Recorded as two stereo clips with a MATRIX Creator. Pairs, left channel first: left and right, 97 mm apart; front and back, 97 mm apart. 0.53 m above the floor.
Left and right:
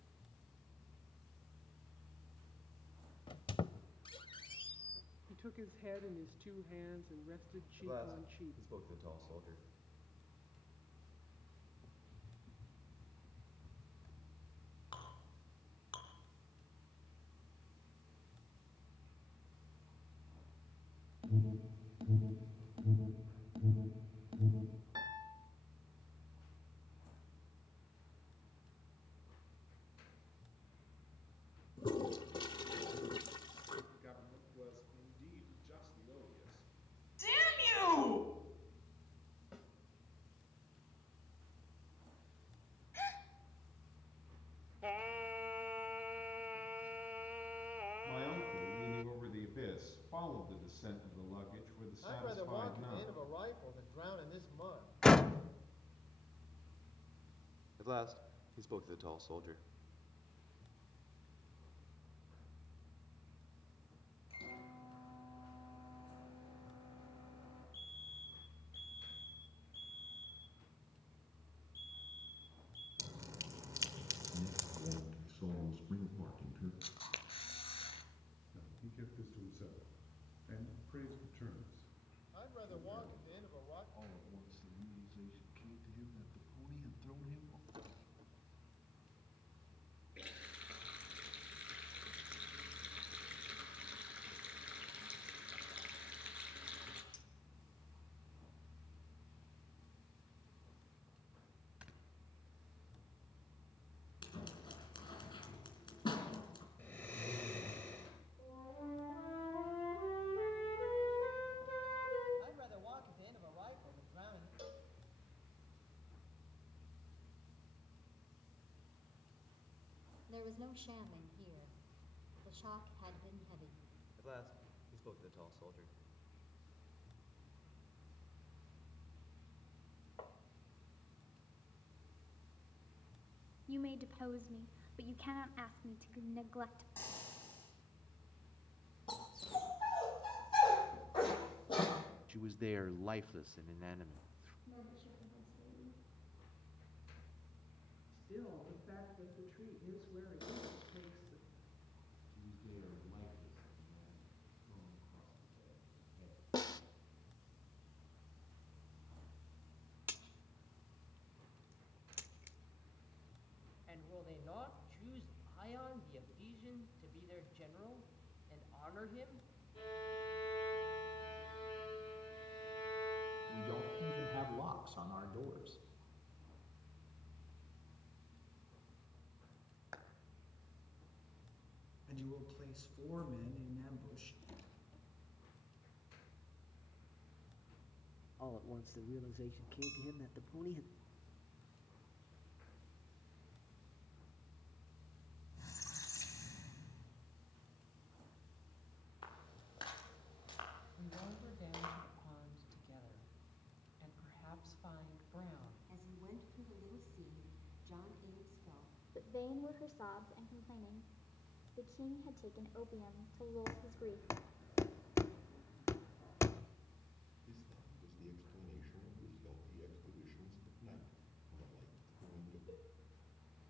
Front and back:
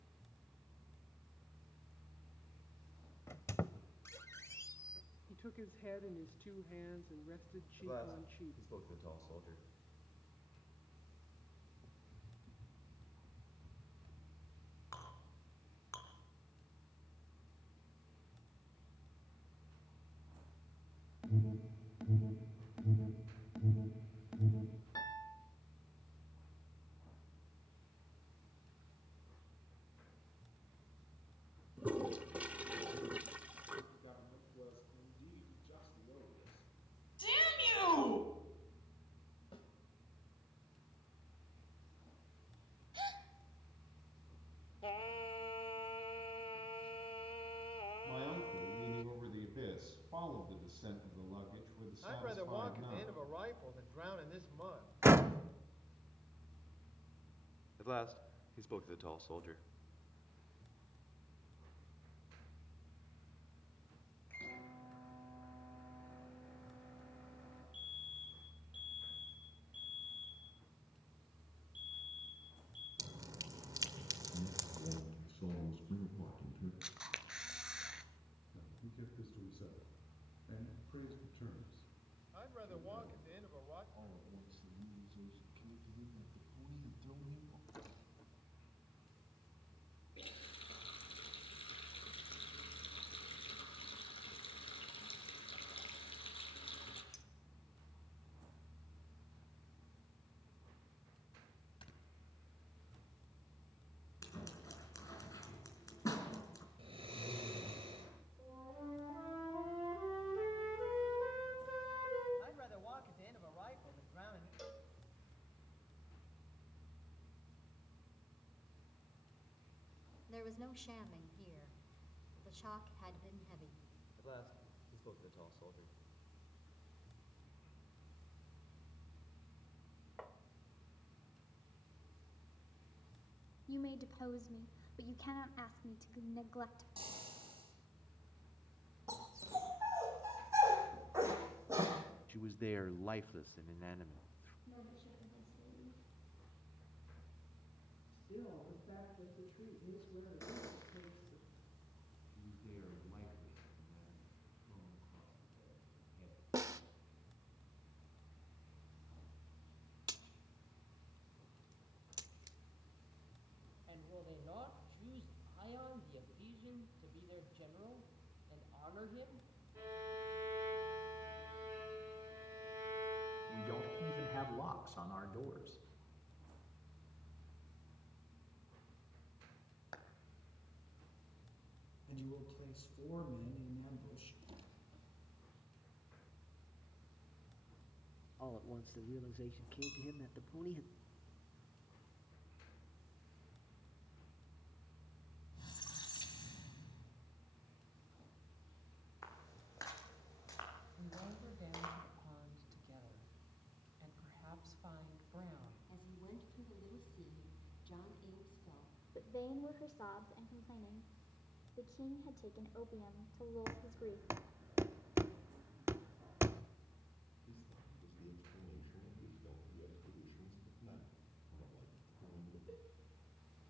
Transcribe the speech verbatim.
He took his head in his two hands and rested cheek on cheek. He spoke to the tall soldier. Followed the descent of the luggage with a satisfied I'd rather walk at the end of a rifle than drown in this mud. At last, he spoke to the tall soldier. Solo spring parking too. No, he kept this to himself. And praised the terms. I'd rather walk at the end of a rock. All at once, the realization came to him that the pony had thrown him off. There was no shamming here. The shock had been heavy. At last, he spoke to the tall soldier. You may depose me, but you cannot ask me to neglect. She was there, lifeless and inanimate. No bishop in his sleeve. Still, the fact that the tree is where it is takes it. She was there, lifeless and inanimate, thrown across the bed with her head. And will they not choose Ion the Ephesian to be their general and honor him? We don't even have locks on our doors. And you will place four men in ambush. All at once, the realization came to him that the pony had... We wandered down to the pond together, and perhaps find Brown. As he went through the little sea, John Innes felt. But vain were her sobs and complaining. The king had taken opium to lull his grief. His thought was the explanation of his wealthy expeditions at night on a light toned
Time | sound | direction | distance
3.3 | a squeak | 60° left | 0.6 m
5.3 | a woman speaking | 40° right | 0.8 m
7.8 | a man speaking | 45° right | 2 m
11.7 | footsteps | 140° left | 8 m
14.9 | a clink | 60° left | 3 m
21.2 | an alarm | 100° right | 3.5 m
24.9 | a piano | 45° right | 1.3 m
31.8 | a toilet flushing | 110° left | 1.5 m
33.9 | a man speaking | 5° left | 8 m
37.2 | a shout | 25° left | 4.5 m
39.5 | a snare drum | 5° right | 3 m
42.9 | a gasp | 155° left | 1.9 m
44.8 | singing | 15° right | 0.6 m
48.0 | a man speaking | 140° left | 3.5 m
52.0 | a man speaking | 105° left | 2 m
55.0 | a door slam | 165° left | 0.8 m
57.8 | a man speaking | 70° right | 1.0 m
64.3 | a microwave | 70° left | 8 m
67.7 | a fire alarm | 30° left | 8.5 m
73.0 | dripping | 140° right | 2 m
74.3 | a man speaking | 5° left | 6 m
76.8 | a camera shutter | 100° left | 1.7 m
78.5 | a man speaking | 25° left | 8.5 m
82.3 | a man speaking | 110° left | 2 m
83.9 | a man speaking | 170° left | 3.5 m
87.7 | tearing paper | 50° right | 5.5 m
90.2 | a running tap | 10° right | 5 m
97.1 | a clink | 55° left | 2.5 m
101.8 | snoring | 15° right | 3.5 m
104.2 | scissors | 55° left | 4.5 m
106.8 | snoring | 160° left | 6.5 m
108.4 | a flute | 95° left | 10 m
112.4 | a man speaking | 70° right | 3.5 m
114.6 | a cowbell | 90° right | 3 m
120.3 | a woman speaking | 90° right | 2.5 m
124.2 | a man speaking | straight ahead | 1.5 m
130.2 | tapping | 90° left | 1.3 m
133.7 | a woman speaking | 25° right | 1.0 m
137.0 | frying | 160° left | 7 m
139.1 | a dog barking | 120° left | 7 m
142.3 | a man speaking | 30° right | 0.6 m
144.7 | a woman speaking | 45° left | 9 m
148.1 | a woman speaking | 10° left | 7.5 m
150.4 | a gunshot | 60° left | 3.5 m
152.3 | a man speaking | 70° left | 6 m
156.5 | a snare drum | 130° left | 1.0 m
160.1 | a crack | 150° right | 1.3 m
163.9 | a man speaking | 175° left | 2 m
169.8 | a violin | 120° left | 9.5 m
173.5 | a man speaking | 65° right | 5 m
179.9 | a clap | 35° right | 2.5 m
182.1 | a man speaking | 5° left | 6 m
184.4 | tearing paper | 155° left | 6 m
188.4 | a man speaking | 55° left | 1.0 m
189.8 | a bell | 25° right | 1.3 m
195.5 | a squeak | 35° left | 2 m
199.2 | footsteps | 55° left | 8 m
201.0 | a woman speaking | 135° left | 3.5 m
205.9 | a woman speaking | 30° right | 5 m
209.2 | a woman speaking | 45° left | 1.3 m
213.7 | knocking | 130° left | 0.5 m
217.4 | a man speaking | 10° left | 9 m
222.7 | a cowbell | 85° left | 8 m